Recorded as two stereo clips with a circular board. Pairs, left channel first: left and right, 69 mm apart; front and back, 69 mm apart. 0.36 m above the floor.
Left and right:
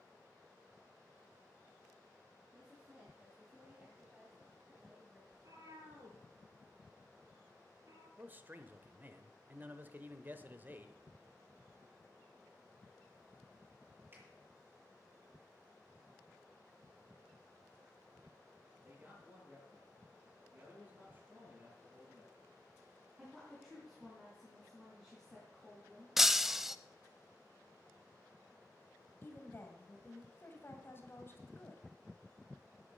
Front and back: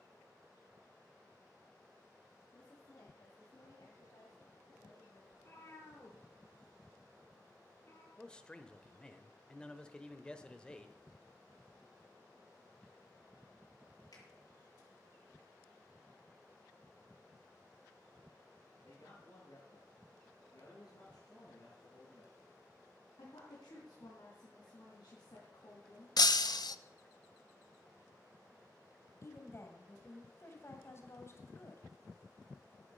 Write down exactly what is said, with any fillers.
What a strange looking man, and none of us could even guess at his age. They got one rebel. The other was not strong enough to hold him. I thought the troops weren't asking this morning, she said coldly. Even then, it would be thirty-five thousand dollars for good.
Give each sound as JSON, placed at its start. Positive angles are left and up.
{"t": 2.5, "sound": "a woman speaking", "azimuth_deg": -15, "distance_m": 2.5}
{"t": 5.3, "sound": "a cat meowing", "azimuth_deg": -50, "distance_m": 3.0}
{"t": 8.2, "sound": "a man speaking", "azimuth_deg": -60, "distance_m": 1.1}
{"t": 14.1, "sound": "a finger snap", "azimuth_deg": -30, "distance_m": 7.5}
{"t": 18.8, "sound": "a man speaking", "azimuth_deg": -25, "distance_m": 7.5}
{"t": 23.2, "sound": "a woman speaking", "azimuth_deg": -5, "distance_m": 4.0}
{"t": 26.2, "sound": "breaking glass", "azimuth_deg": -5, "distance_m": 0.5}
{"t": 29.2, "sound": "a woman speaking", "azimuth_deg": 40, "distance_m": 2.0}